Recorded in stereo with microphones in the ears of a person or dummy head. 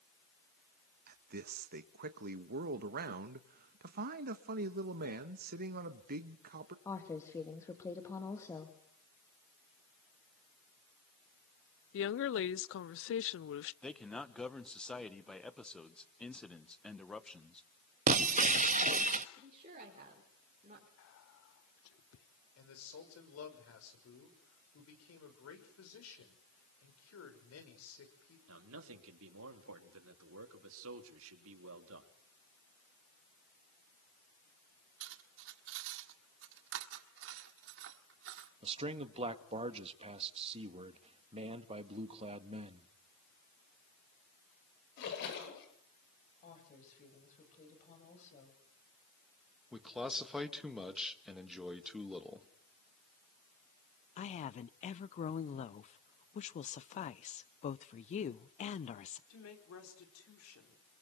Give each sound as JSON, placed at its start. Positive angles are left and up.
{"t": 1.1, "sound": "a man speaking", "side_deg": -45, "distance_m": 1.1}
{"t": 6.8, "sound": "a woman speaking", "side_deg": 20, "distance_m": 2.5}
{"t": 11.9, "sound": "a woman speaking", "side_deg": 60, "distance_m": 0.6}
{"t": 13.8, "sound": "a man speaking", "side_deg": 5, "distance_m": 1.5}
{"t": 18.1, "sound": "breaking glass", "side_deg": -45, "distance_m": 1.1}
{"t": 19.4, "sound": "a woman speaking", "side_deg": -35, "distance_m": 4.5}
{"t": 21.0, "sound": "whispering", "side_deg": 70, "distance_m": 0.8}
{"t": 22.6, "sound": "a man speaking", "side_deg": 85, "distance_m": 6.0}
{"t": 28.5, "sound": "a man speaking", "side_deg": -75, "distance_m": 3.0}
{"t": 35.0, "sound": "cutlery clinking", "side_deg": -65, "distance_m": 1.6}
{"t": 38.6, "sound": "a man speaking", "side_deg": -35, "distance_m": 1.6}
{"t": 45.0, "sound": "a splash", "side_deg": 60, "distance_m": 7.5}
{"t": 46.4, "sound": "a woman speaking", "side_deg": 40, "distance_m": 7.0}
{"t": 49.7, "sound": "a man speaking", "side_deg": 0, "distance_m": 2.5}
{"t": 54.2, "sound": "a woman speaking", "side_deg": 35, "distance_m": 0.7}
{"t": 59.3, "sound": "a woman speaking", "side_deg": 90, "distance_m": 4.5}